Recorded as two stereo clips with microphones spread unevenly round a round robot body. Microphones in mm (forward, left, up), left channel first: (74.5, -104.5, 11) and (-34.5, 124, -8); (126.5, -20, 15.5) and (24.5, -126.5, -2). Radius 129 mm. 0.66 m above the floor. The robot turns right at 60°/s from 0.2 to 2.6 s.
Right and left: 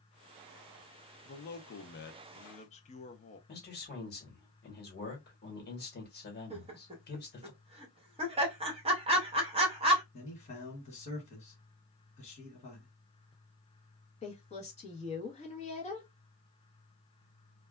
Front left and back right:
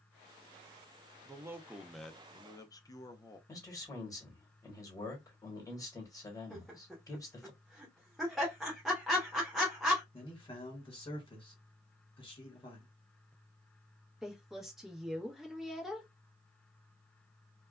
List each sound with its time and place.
1.2 s a man speaking: 95° right, 0.5 m; by 3.4 s 15° right, 0.5 m
3.5 s a man speaking: 20° right, 1.4 m
6.5 s laughter: 150° left, 1.0 m
10.1 s a man speaking: 5° right, 1.6 m
14.2 s a woman speaking: 70° right, 0.9 m